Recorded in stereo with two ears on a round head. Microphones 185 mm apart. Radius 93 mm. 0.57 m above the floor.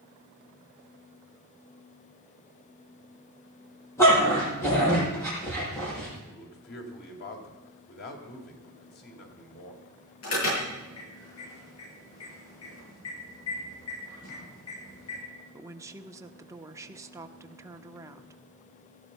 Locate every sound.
4.0 s a dog barking: 15° left (ahead or behind), 9 m
6.3 s a man speaking: 50° left (ahead or behind), 3 m
10.2 s an alarm: 80° left, 9.5 m
15.5 s a woman speaking: 15° right (ahead or behind), 1.0 m